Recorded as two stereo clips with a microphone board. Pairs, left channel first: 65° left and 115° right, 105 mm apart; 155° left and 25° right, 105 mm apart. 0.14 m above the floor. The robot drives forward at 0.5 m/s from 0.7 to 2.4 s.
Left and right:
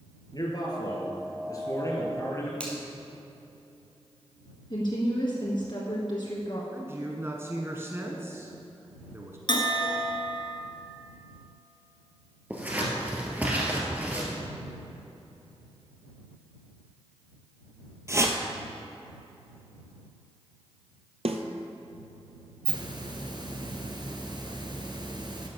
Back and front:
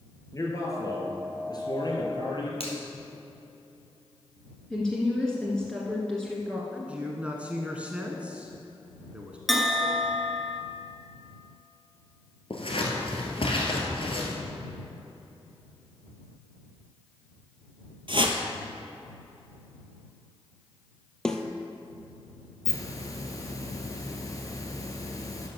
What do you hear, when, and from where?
0.3 s a man speaking: 110° left, 2.5 m; by 2.5 s 125° left, 2.5 m
2.6 s a finger snap: 145° left, 2.5 m
4.7 s a woman speaking: 80° left, 1.5 m
6.7 s a man speaking: 85° right, 1.2 m
9.5 s a bell: 70° left, 1.0 m
12.5 s scissors: 175° left, 2.0 m
18.1 s a whoosh: 50° right, 1.1 m
21.2 s a snare drum: 115° right, 0.9 m
22.6 s a hiss: 150° right, 1.4 m